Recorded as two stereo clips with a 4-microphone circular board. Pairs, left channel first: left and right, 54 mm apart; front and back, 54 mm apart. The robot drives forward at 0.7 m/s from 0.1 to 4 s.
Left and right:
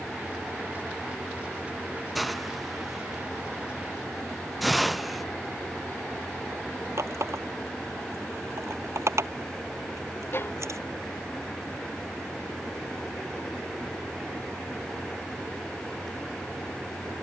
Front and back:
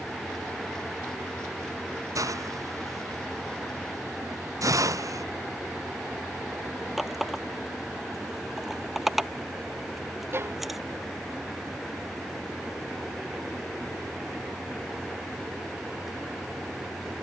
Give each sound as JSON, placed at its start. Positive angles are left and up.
{"t": 2.1, "sound": "a hiss", "azimuth_deg": 180}
{"t": 7.0, "sound": "a running tap", "azimuth_deg": -95}
{"t": 10.3, "sound": "a violin", "azimuth_deg": 135}